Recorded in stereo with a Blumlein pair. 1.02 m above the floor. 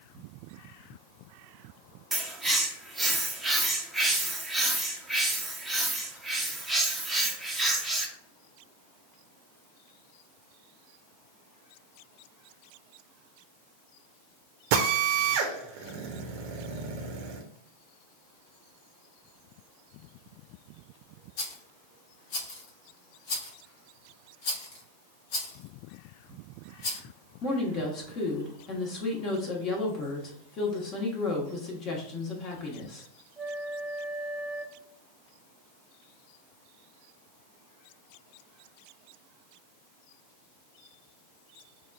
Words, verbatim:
Morning doves cooed, and the sweet notes of yellowbirds filled the sunny grove with suggestions of happiness.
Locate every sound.
2.1 s a bird: 5° right, 0.7 m
14.7 s a drill: 50° right, 0.8 m
21.4 s a rattle: 45° left, 0.8 m
27.4 s a woman speaking: 35° left, 1.1 m
33.4 s a flute: 5° right, 0.7 m